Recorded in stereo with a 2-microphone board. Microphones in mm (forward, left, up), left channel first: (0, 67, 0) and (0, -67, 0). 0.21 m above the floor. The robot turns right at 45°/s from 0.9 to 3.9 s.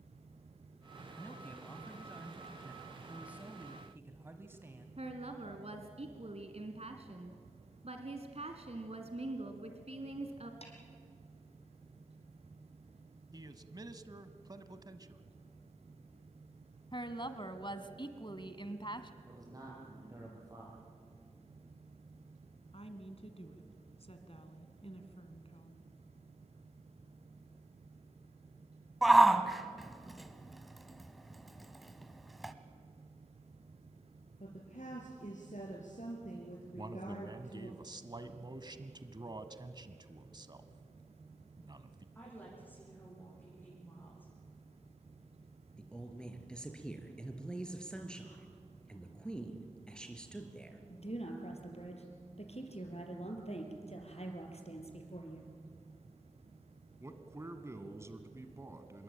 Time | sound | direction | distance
1.2 | a man speaking | 20° left (ahead or behind) | 1.5 m
5.0 | a woman speaking | 55° right (ahead or behind) | 1.8 m
10.6 | a snare drum | 55° left (ahead or behind) | 3.5 m
13.3 | a man speaking | 30° right (ahead or behind) | 1.1 m
16.9 | a woman speaking | 40° left (ahead or behind) | 1.5 m
19.3 | a man speaking | 30° right (ahead or behind) | 8.5 m
22.7 | a woman speaking | 50° left (ahead or behind) | 2 m
29.0 | a shout | centre (ahead or behind) | 1.4 m
34.4 | a woman speaking | 70° left (ahead or behind) | 3.5 m
36.8 | a man speaking | 35° right (ahead or behind) | 1.2 m
42.1 | a woman speaking | 15° left (ahead or behind) | 8.5 m
45.8 | a woman speaking | 5° left (ahead or behind) | 3 m
50.9 | a woman speaking | 55° left (ahead or behind) | 4 m
57.0 | a man speaking | 20° right (ahead or behind) | 2 m